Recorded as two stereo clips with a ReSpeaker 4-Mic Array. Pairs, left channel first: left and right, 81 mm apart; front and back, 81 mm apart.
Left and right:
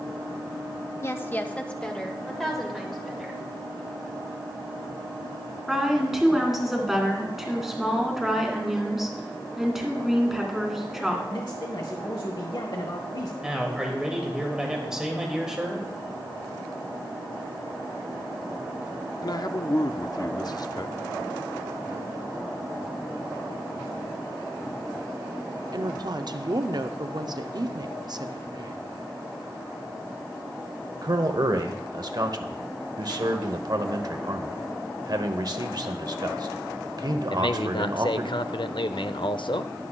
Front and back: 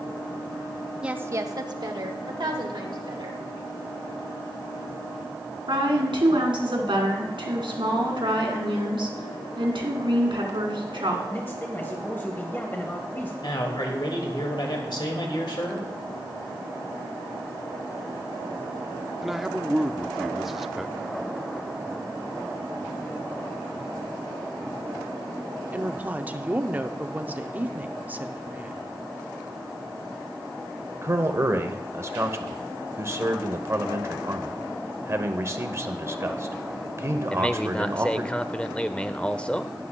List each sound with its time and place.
1.0 s a woman speaking: 105° left, 0.6 m; by 3.4 s straight behind, 2.5 m
5.7 s a woman speaking: 175° right, 2 m
11.3 s a man speaking: 65° left, 0.8 m
13.4 s a man speaking: 10° right, 2 m
19.2 s a man speaking: 90° left, 0.5 m
25.7 s a woman speaking: 110° right, 0.5 m
31.0 s a man speaking: 125° right, 0.8 m
37.3 s a man speaking: 75° left, 0.5 m